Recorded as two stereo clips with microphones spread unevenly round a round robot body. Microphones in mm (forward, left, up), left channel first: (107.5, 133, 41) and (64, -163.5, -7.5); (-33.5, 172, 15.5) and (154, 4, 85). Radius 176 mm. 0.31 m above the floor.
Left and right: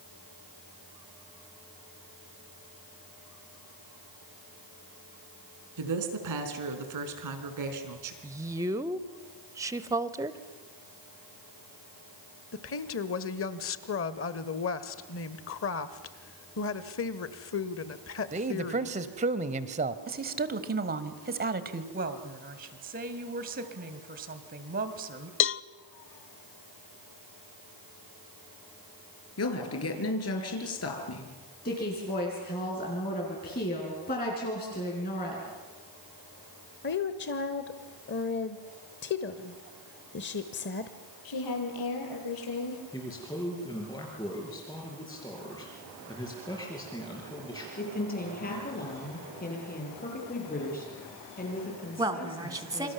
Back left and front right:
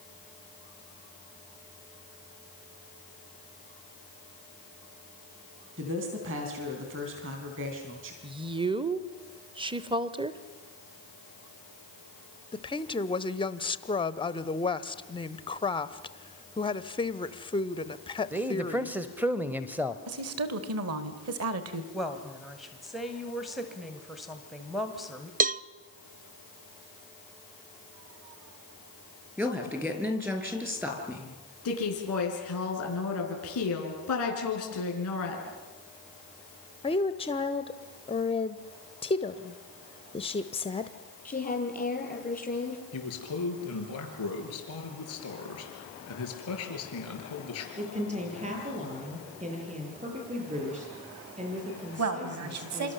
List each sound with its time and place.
5.8 s a woman speaking: 95° right, 4 m
8.2 s a woman speaking: 125° right, 0.9 m
12.5 s a woman speaking: 110° left, 1.2 m
18.3 s a man speaking: 140° right, 1.1 m
20.1 s a woman speaking: 65° right, 1.7 m
21.9 s a woman speaking: 145° right, 1.7 m
25.4 s a cowbell: 25° left, 0.6 m
29.4 s a woman speaking: 40° left, 5.5 m
31.6 s a woman speaking: 150° left, 4.5 m
36.8 s a woman speaking: 125° left, 1.0 m
41.2 s a woman speaking: 80° left, 8 m
42.9 s a man speaking: 160° left, 5.5 m
47.8 s a woman speaking: 20° left, 9.5 m
52.0 s a woman speaking: 25° right, 3 m